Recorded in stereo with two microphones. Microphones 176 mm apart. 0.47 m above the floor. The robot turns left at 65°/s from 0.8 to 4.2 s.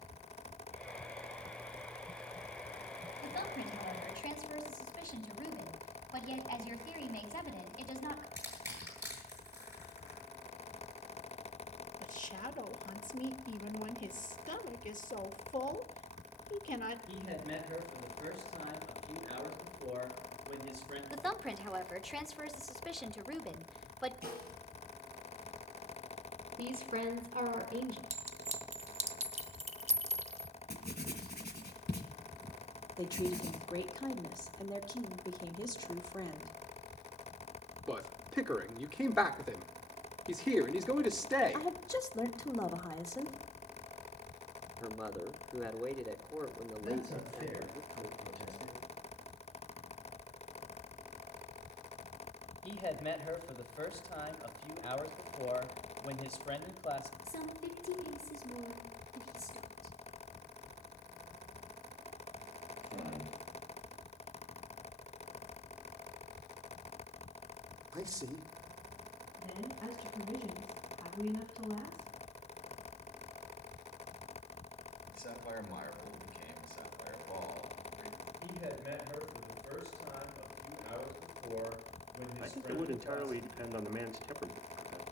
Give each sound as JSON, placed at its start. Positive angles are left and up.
{"t": 3.2, "sound": "a woman speaking", "azimuth_deg": 120, "distance_m": 3.0}
{"t": 8.4, "sound": "crushing", "side_deg": -15, "distance_m": 9.0}
{"t": 12.0, "sound": "a woman speaking", "side_deg": 50, "distance_m": 1.1}
{"t": 17.1, "sound": "a man speaking", "side_deg": -35, "distance_m": 7.5}
{"t": 21.1, "sound": "a woman speaking", "side_deg": 0, "distance_m": 0.9}
{"t": 24.2, "sound": "a snare drum", "side_deg": -60, "distance_m": 7.5}
{"t": 26.6, "sound": "a woman speaking", "side_deg": -55, "distance_m": 1.3}
{"t": 28.1, "sound": "a clink", "side_deg": -40, "distance_m": 0.7}
{"t": 30.7, "sound": "writing", "side_deg": 65, "distance_m": 2.0}
{"t": 33.0, "sound": "a woman speaking", "side_deg": 20, "distance_m": 1.4}
{"t": 37.9, "sound": "a man speaking", "side_deg": 0, "distance_m": 0.8}
{"t": 41.5, "sound": "a woman speaking", "side_deg": 20, "distance_m": 1.1}
{"t": 44.8, "sound": "a man speaking", "side_deg": 0, "distance_m": 0.9}
{"t": 46.8, "sound": "a man speaking", "side_deg": -45, "distance_m": 10.0}
{"t": 52.6, "sound": "a man speaking", "side_deg": 35, "distance_m": 1.9}
{"t": 57.2, "sound": "a woman speaking", "side_deg": 60, "distance_m": 6.0}
{"t": 62.8, "sound": "a man speaking", "side_deg": -15, "distance_m": 8.0}
{"t": 67.9, "sound": "a man speaking", "side_deg": -20, "distance_m": 1.1}
{"t": 69.4, "sound": "a woman speaking", "side_deg": 10, "distance_m": 3.5}
{"t": 75.1, "sound": "a man speaking", "side_deg": 60, "distance_m": 3.0}
{"t": 78.4, "sound": "a man speaking", "side_deg": -15, "distance_m": 8.5}
{"t": 82.4, "sound": "a man speaking", "side_deg": -20, "distance_m": 0.8}